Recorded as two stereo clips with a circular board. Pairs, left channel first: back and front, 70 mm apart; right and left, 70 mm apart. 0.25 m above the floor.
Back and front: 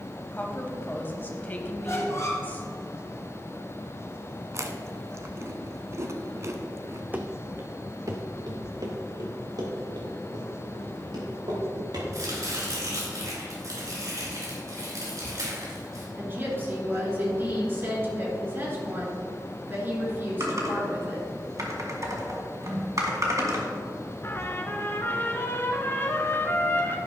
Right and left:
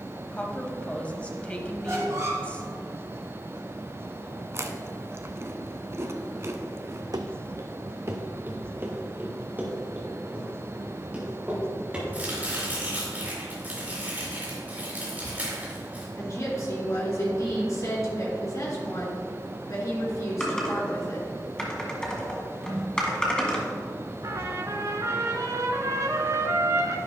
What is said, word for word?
Hopper proposes taking me in once. A gypsy was indeed said to have possessed one, but he refused to part with it.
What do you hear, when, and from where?
0.3 s a woman speaking: 140° right, 1.1 m
1.8 s a squeak: 135° left, 1.5 m
4.5 s chewing: 45° left, 0.8 m
7.1 s running footsteps: 70° left, 0.8 m; by 12.0 s 20° left, 4.5 m
12.1 s chopping: 25° left, 3.5 m
16.2 s a woman speaking: 55° right, 3 m
20.4 s typing on a keyboard: 15° right, 2.0 m
22.6 s a whoosh: 60° left, 0.6 m
24.2 s a trumpet: 125° left, 1.0 m